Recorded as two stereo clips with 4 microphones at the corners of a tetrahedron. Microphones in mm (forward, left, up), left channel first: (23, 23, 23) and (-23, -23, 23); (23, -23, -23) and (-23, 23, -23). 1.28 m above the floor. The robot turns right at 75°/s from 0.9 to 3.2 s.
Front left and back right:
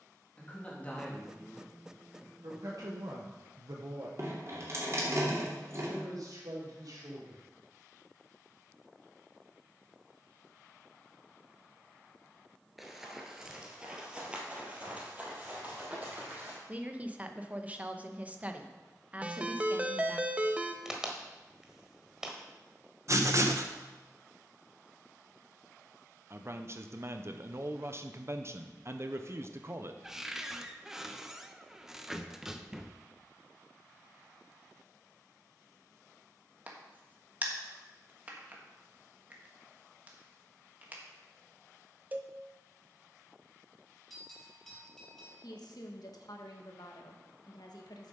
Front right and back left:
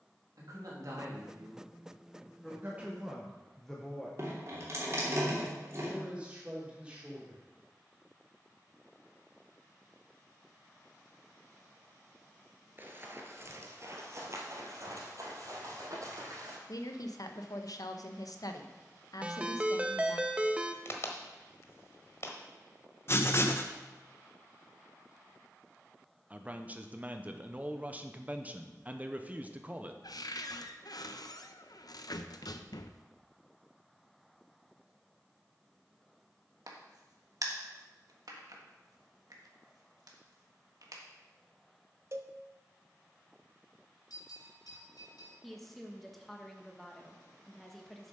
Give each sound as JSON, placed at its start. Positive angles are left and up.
{"t": 0.4, "sound": "a man speaking", "azimuth_deg": 110, "distance_m": 2.5}
{"t": 2.6, "sound": "a woman speaking", "azimuth_deg": -170, "distance_m": 1.1}
{"t": 4.2, "sound": "dripping", "azimuth_deg": 180, "distance_m": 2.5}
{"t": 5.9, "sound": "a man speaking", "azimuth_deg": -150, "distance_m": 3.0}
{"t": 12.8, "sound": "running footsteps", "azimuth_deg": 140, "distance_m": 1.4}
{"t": 16.7, "sound": "a woman speaking", "azimuth_deg": -70, "distance_m": 0.8}
{"t": 19.2, "sound": "a ringtone", "azimuth_deg": -175, "distance_m": 0.5}
{"t": 20.9, "sound": "a crack", "azimuth_deg": -60, "distance_m": 1.3}
{"t": 23.1, "sound": "writing", "azimuth_deg": -95, "distance_m": 0.8}
{"t": 26.3, "sound": "a man speaking", "azimuth_deg": -165, "distance_m": 0.7}
{"t": 30.0, "sound": "a cupboard door", "azimuth_deg": -55, "distance_m": 0.6}
{"t": 36.7, "sound": "a crack", "azimuth_deg": 160, "distance_m": 1.4}
{"t": 42.1, "sound": "a cowbell", "azimuth_deg": 165, "distance_m": 0.6}
{"t": 44.1, "sound": "a bell", "azimuth_deg": -45, "distance_m": 5.0}
{"t": 45.4, "sound": "a woman speaking", "azimuth_deg": 45, "distance_m": 1.4}